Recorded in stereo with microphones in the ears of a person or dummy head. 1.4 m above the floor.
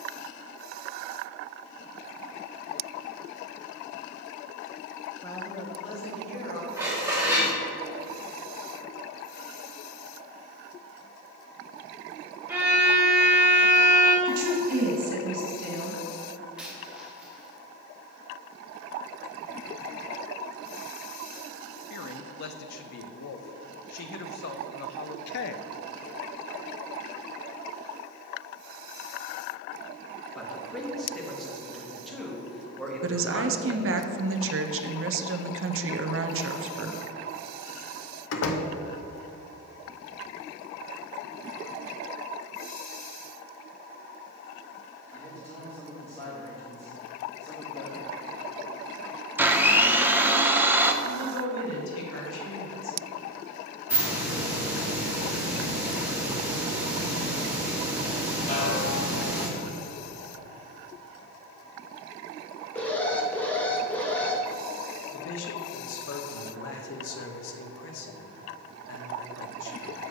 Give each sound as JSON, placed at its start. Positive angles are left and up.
{"t": 5.2, "sound": "a woman speaking", "side_deg": 15, "distance_m": 1.4}
{"t": 6.8, "sound": "dishes clattering", "side_deg": -10, "distance_m": 1.9}
{"t": 12.5, "sound": "a violin", "side_deg": -10, "distance_m": 1.8}
{"t": 14.2, "sound": "a woman speaking", "side_deg": -55, "distance_m": 2.0}
{"t": 16.6, "sound": "a dropped coin", "side_deg": 0, "distance_m": 1.6}
{"t": 21.9, "sound": "a man speaking", "side_deg": 60, "distance_m": 0.6}
{"t": 25.3, "sound": "a man speaking", "side_deg": 55, "distance_m": 0.6}
{"t": 30.4, "sound": "a man speaking", "side_deg": 10, "distance_m": 1.5}
{"t": 33.0, "sound": "a woman speaking", "side_deg": -60, "distance_m": 0.7}
{"t": 38.3, "sound": "a door slam", "side_deg": 70, "distance_m": 0.8}
{"t": 45.1, "sound": "a man speaking", "side_deg": 35, "distance_m": 3.0}
{"t": 49.4, "sound": "a blender", "side_deg": -15, "distance_m": 0.6}
{"t": 51.0, "sound": "a woman speaking", "side_deg": 85, "distance_m": 2.5}
{"t": 53.9, "sound": "a hiss", "side_deg": -5, "distance_m": 3.0}
{"t": 58.5, "sound": "a snare drum", "side_deg": 40, "distance_m": 2.5}
{"t": 62.8, "sound": "an alarm", "side_deg": 10, "distance_m": 0.8}
{"t": 65.1, "sound": "a man speaking", "side_deg": 80, "distance_m": 1.1}